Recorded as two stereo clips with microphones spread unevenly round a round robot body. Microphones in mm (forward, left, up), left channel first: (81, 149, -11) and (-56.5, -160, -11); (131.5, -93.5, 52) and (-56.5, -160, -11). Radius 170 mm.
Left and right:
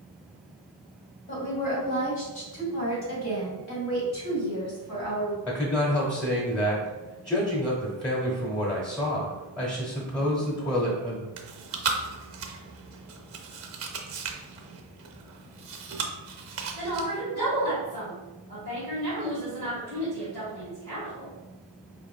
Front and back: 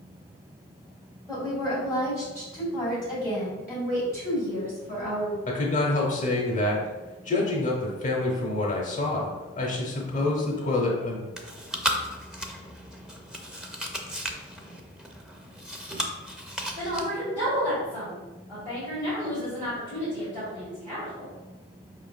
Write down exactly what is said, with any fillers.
But we were obliged to part again and wait two years for our. I could not help saying that, judging of the family from what I saw, I should suppose the toilet would. Then offer to double that sum. A banker never loses an opportunity of doubling his capital.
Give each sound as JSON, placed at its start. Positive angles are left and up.
{"t": 1.3, "sound": "a woman speaking", "azimuth_deg": 125, "distance_m": 1.9}
{"t": 5.5, "sound": "a man speaking", "azimuth_deg": -15, "distance_m": 0.8}
{"t": 11.4, "sound": "chewing", "azimuth_deg": -100, "distance_m": 0.5}
{"t": 16.8, "sound": "a woman speaking", "azimuth_deg": -175, "distance_m": 1.6}